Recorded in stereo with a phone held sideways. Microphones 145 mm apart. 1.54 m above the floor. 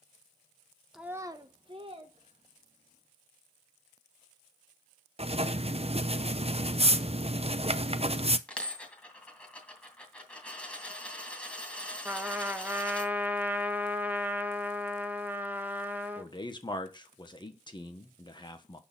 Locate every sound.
0.9 s a child speaking: centre (ahead or behind), 0.5 m; by 3.0 s 45° right (ahead or behind), 2.5 m
5.2 s writing: 45° right (ahead or behind), 0.5 m
8.5 s a dropped coin: 10° left (ahead or behind), 2.5 m
12.1 s a trumpet: 10° right (ahead or behind), 0.9 m
16.2 s a man speaking: 30° left (ahead or behind), 1.3 m